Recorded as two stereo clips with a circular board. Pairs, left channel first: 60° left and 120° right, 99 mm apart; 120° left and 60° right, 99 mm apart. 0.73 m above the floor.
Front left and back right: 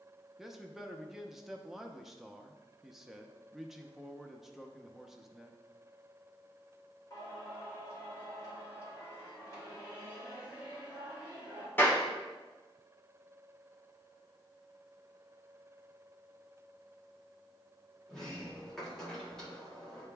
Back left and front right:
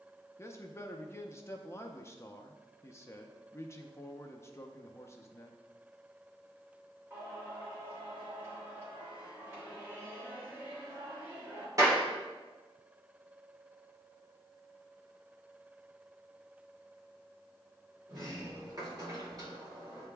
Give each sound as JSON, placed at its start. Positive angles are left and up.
{"t": 0.4, "sound": "a man speaking", "azimuth_deg": 155, "distance_m": 0.6}
{"t": 7.1, "sound": "singing", "azimuth_deg": 5, "distance_m": 2.5}
{"t": 11.8, "sound": "a clap", "azimuth_deg": -5, "distance_m": 2.0}
{"t": 18.1, "sound": "a sliding door", "azimuth_deg": -25, "distance_m": 1.8}